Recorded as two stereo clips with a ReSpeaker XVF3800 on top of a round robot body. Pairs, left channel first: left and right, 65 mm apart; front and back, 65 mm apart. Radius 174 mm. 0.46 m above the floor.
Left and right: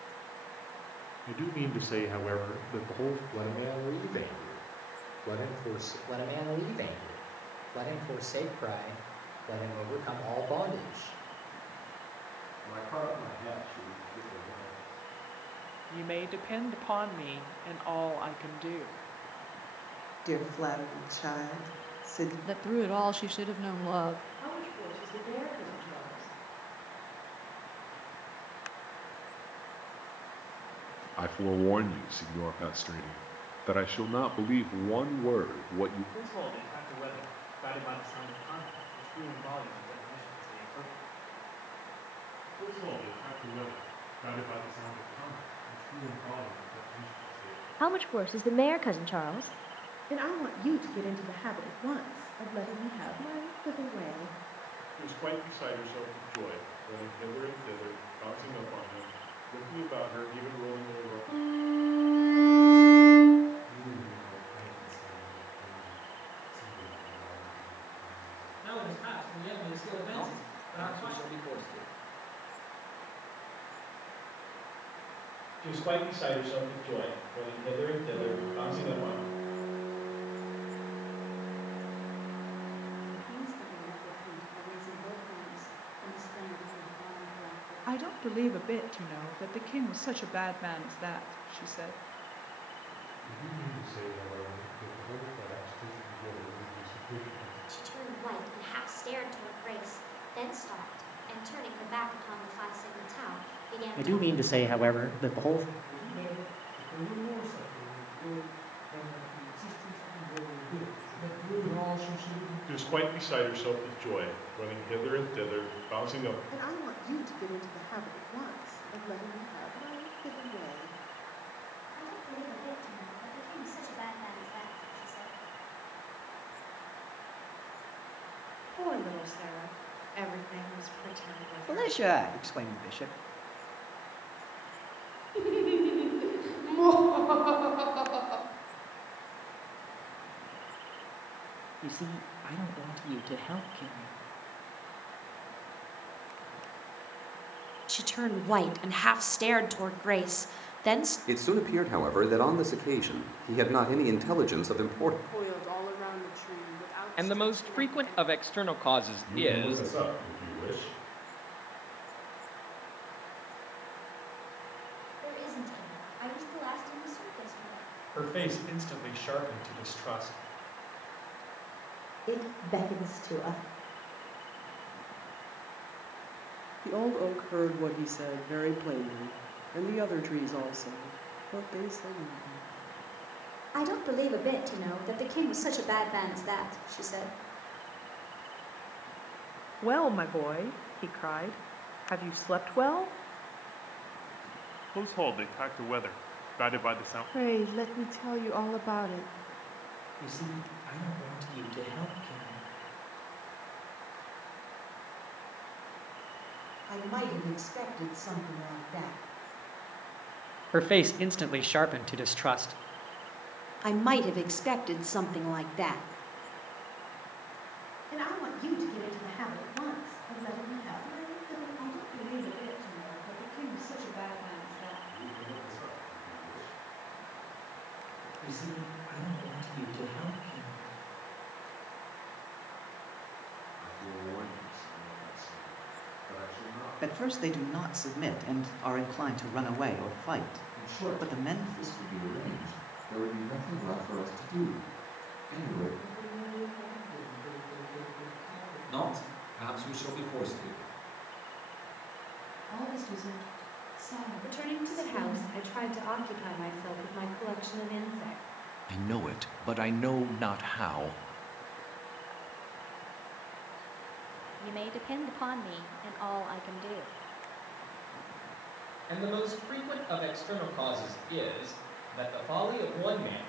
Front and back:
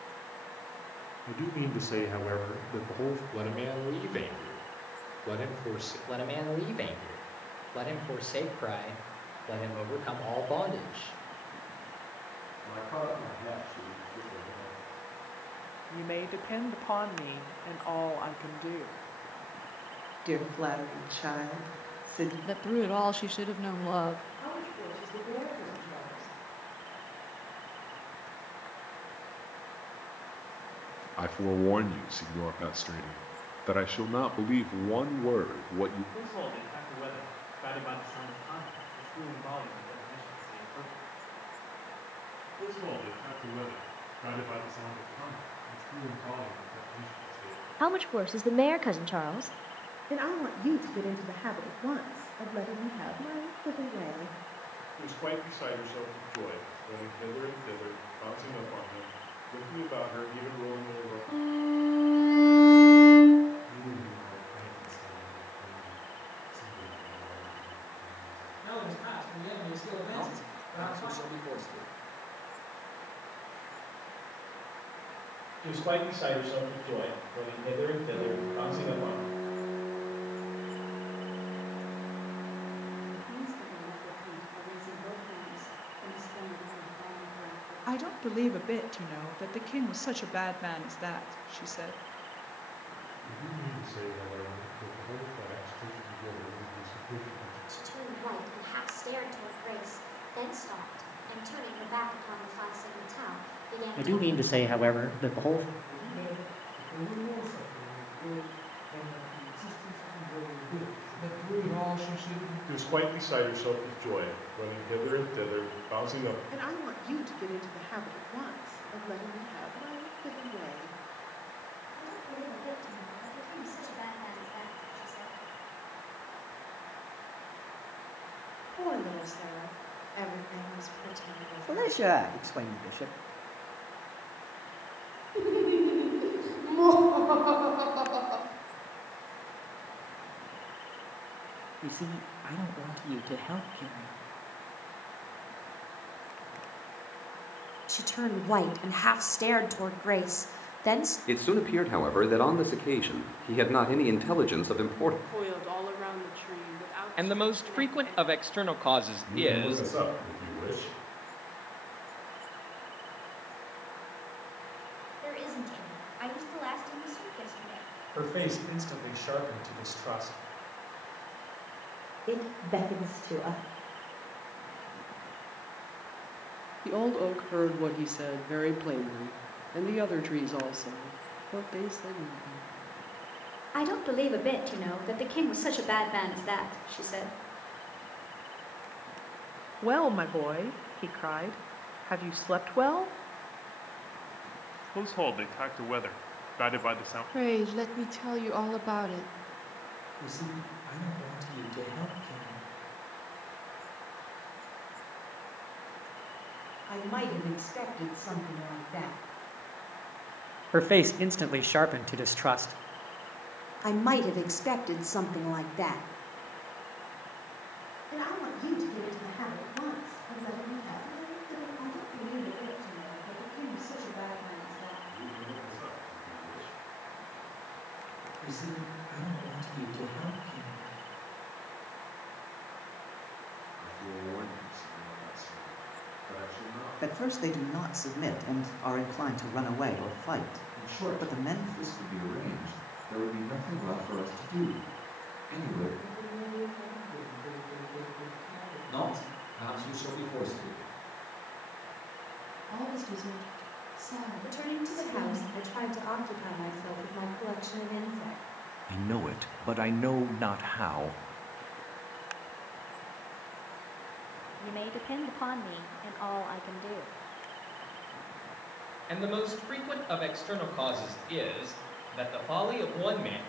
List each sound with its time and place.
1.3 s a man speaking: 35° left, 1.7 m
3.3 s a man speaking: 90° left, 1.8 m
6.1 s a man speaking: 70° right, 2.5 m
12.6 s a man speaking: 25° left, 7.5 m
15.9 s a woman speaking: 30° right, 1.0 m
20.2 s a woman speaking: 120° left, 1.7 m
22.4 s a woman speaking: 45° right, 0.9 m
24.4 s a woman speaking: 10° left, 7.5 m
31.2 s a man speaking: 50° left, 0.8 m
36.1 s a man speaking: 45° left, 2.5 m
42.6 s a man speaking: 145° right, 5.5 m
47.8 s a woman speaking: 125° left, 0.7 m
50.1 s a woman speaking: 145° right, 1.4 m
55.0 s a man speaking: 40° right, 2.5 m
61.3 s a violin: 35° right, 2.5 m
63.7 s a man speaking: 140° right, 7.5 m
68.6 s a man speaking: 25° left, 7.5 m
70.1 s a man speaking: 155° left, 2 m
75.6 s a man speaking: straight behind, 3.5 m
78.1 s a piano: 110° right, 3.5 m
83.3 s a woman speaking: 175° left, 2 m
87.9 s a woman speaking: 80° right, 1.3 m
93.3 s a man speaking: 155° right, 2.5 m
97.7 s a woman speaking: 175° right, 3 m
104.0 s a man speaking: 50° left, 1.2 m
105.8 s a man speaking: 25° right, 3.5 m
111.2 s a woman speaking: 110° right, 3.5 m
112.7 s a man speaking: 175° right, 3 m
116.5 s a woman speaking: 105° left, 1.8 m
122.0 s a woman speaking: 40° left, 4.5 m
128.7 s a woman speaking: 20° right, 2.5 m
131.7 s a man speaking: 170° left, 1.2 m
135.3 s laughter: 165° right, 2.5 m
141.8 s a man speaking: 140° right, 1.1 m
147.9 s a woman speaking: 5° left, 1.1 m
151.3 s a man speaking: 60° right, 1.4 m
155.2 s a woman speaking: 120° left, 1.4 m
157.2 s a man speaking: 130° left, 0.7 m
159.3 s a man speaking: 140° right, 4 m
165.2 s a woman speaking: 100° right, 3 m
168.2 s a man speaking: 165° left, 2.5 m
172.3 s a woman speaking: 140° left, 1.6 m
176.8 s a woman speaking: 110° right, 1.3 m
183.7 s a woman speaking: 65° right, 2.5 m
189.8 s a woman speaking: 130° left, 0.8 m
194.9 s a man speaking: 55° left, 1.0 m
197.3 s a woman speaking: 95° left, 0.8 m
200.2 s a man speaking: 20° left, 3 m
206.9 s a woman speaking: 60° right, 3.5 m
210.7 s a man speaking: 150° right, 0.8 m
213.8 s a woman speaking: 15° left, 1.4 m
218.1 s a woman speaking: 25° left, 4.5 m
221.8 s a woman speaking: 20° left, 5 m
225.1 s a man speaking: 115° right, 4.5 m
228.4 s a man speaking: 20° left, 7.5 m
233.8 s a man speaking: 145° right, 7 m
237.0 s a man speaking: 20° right, 2 m
240.8 s a man speaking: 130° right, 5.5 m
246.0 s a woman speaking: 175° right, 6.5 m
248.9 s a man speaking: 5° left, 6 m
252.7 s a woman speaking: 175° right, 5 m
254.4 s a woman speaking: 30° left, 3 m
258.9 s a man speaking: 175° left, 0.9 m
264.6 s a woman speaking: 35° right, 1.0 m
269.1 s a man speaking: 100° right, 2.5 m